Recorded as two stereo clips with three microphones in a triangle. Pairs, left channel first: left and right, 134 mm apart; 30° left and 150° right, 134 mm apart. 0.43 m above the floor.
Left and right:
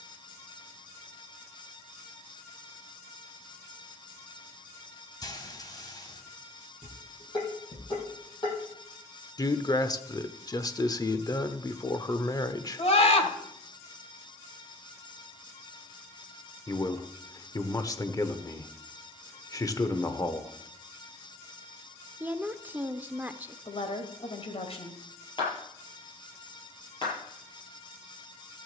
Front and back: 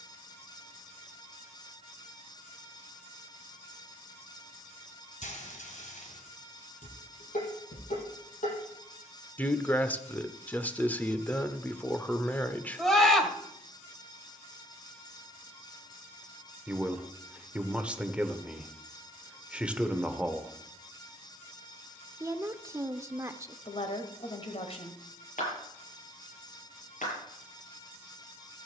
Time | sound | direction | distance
5.2 | frying | 35° left | 2 m
6.8 | dishes clattering | 35° left | 9 m
9.4 | a man speaking | 95° left | 0.8 m
12.8 | a scream | 120° left | 2 m
16.7 | a man speaking | 135° left | 1.0 m
22.2 | a woman speaking | 145° right | 0.7 m
23.6 | a woman speaking | 60° left | 2.0 m
25.4 | a clap | 40° left | 8 m